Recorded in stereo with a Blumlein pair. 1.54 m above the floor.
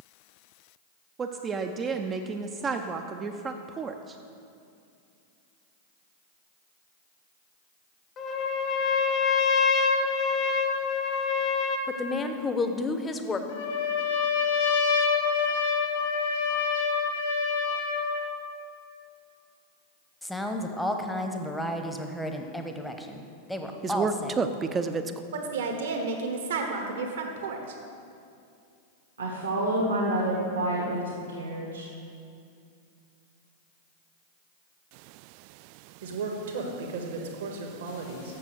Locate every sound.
1.2 s a woman speaking: 25° right, 0.5 m
8.2 s a trumpet: 30° left, 0.9 m
11.9 s a woman speaking: 15° left, 0.8 m
13.5 s a trumpet: 55° left, 1.3 m
20.2 s a woman speaking: straight ahead, 0.9 m
23.8 s a man speaking: 20° right, 0.5 m
25.3 s a woman speaking: 60° right, 1.3 m
29.2 s a woman speaking: 70° right, 1.4 m
36.0 s a man speaking: 60° right, 1.4 m